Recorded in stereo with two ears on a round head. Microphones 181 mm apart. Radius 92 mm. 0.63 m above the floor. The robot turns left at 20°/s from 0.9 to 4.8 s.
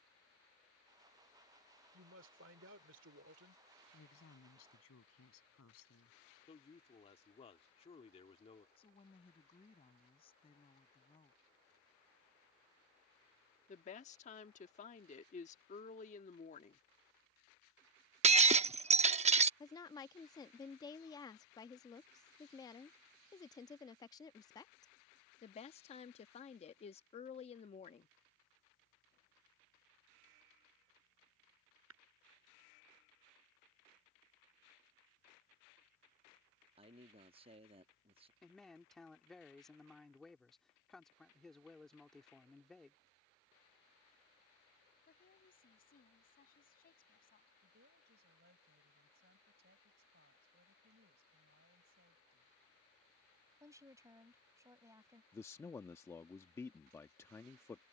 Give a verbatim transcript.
You must find out, Mister Walton. He examines the jewel case closely. So youthful as he was, surely there was no... So when they had agreed on this, they lowered the rope. The best time to find it is early in the morning. Has not my consent been daily asked by his looks, his manner, his attentive and affectionate respect? The best time to find it is early in the morning. I need not say that with... In man, talent varies and the mind wavers. Consequently, his will is multiform and vague. For here we see scenes such as Shakespeare saw. The villages are located in some protected spots where the canoes can lie in safety. When she returned, shortly after, the snow on this log was beaten by tiny footprints.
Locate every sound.
1.9 s a man speaking: 75° right; by 3.6 s 110° right
3.9 s a woman speaking: 75° left (ahead or behind); by 6.2 s 80° left
6.5 s a man speaking: 30° left (ahead or behind)
8.8 s a woman speaking: 30° left (ahead or behind)
13.7 s a woman speaking: 35° left (ahead or behind)
18.2 s breaking glass: 35° right (ahead or behind)
19.6 s a woman speaking: 20° left (ahead or behind)
25.4 s a woman speaking: 30° left (ahead or behind)
31.9 s tapping: 75° right (ahead or behind)
36.8 s a man speaking: 30° right (ahead or behind)
38.4 s a man speaking: centre (ahead or behind)
45.1 s a woman speaking: 50° left (ahead or behind)
47.6 s a woman speaking: 50° right (ahead or behind)
53.6 s a woman speaking: 15° right (ahead or behind)
55.3 s a man speaking: 15° left (ahead or behind)